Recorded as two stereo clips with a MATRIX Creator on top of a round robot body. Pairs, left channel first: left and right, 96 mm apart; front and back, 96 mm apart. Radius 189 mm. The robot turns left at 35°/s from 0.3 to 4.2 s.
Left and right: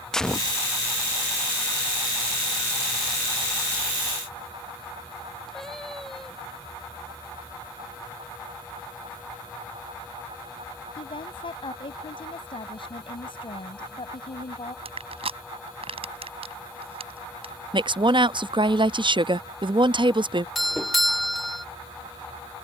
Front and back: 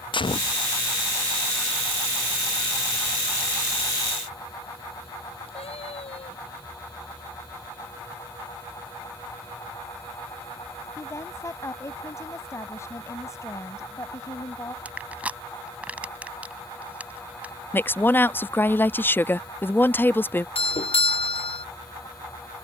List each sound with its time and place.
0.1 s a gunshot: 5° left; by 0.6 s 5° right
5.5 s a cat meowing: 5° left
11.0 s a woman speaking: 60° left
14.8 s crushing: 105° right
17.7 s a woman speaking: 65° right
20.6 s a doorbell: straight ahead